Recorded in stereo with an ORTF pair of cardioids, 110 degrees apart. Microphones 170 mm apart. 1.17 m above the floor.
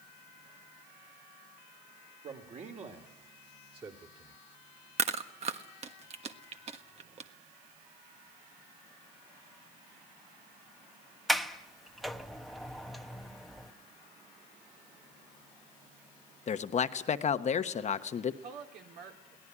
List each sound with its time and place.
2.2 s a man speaking: 45° right, 4 m; by 4.4 s 30° right, 3.5 m
5.0 s chewing: 40° right, 1.4 m
11.3 s a sliding door: straight ahead, 1.0 m
16.5 s a man speaking: 40° left, 1.1 m
18.4 s a woman speaking: 65° right, 3.5 m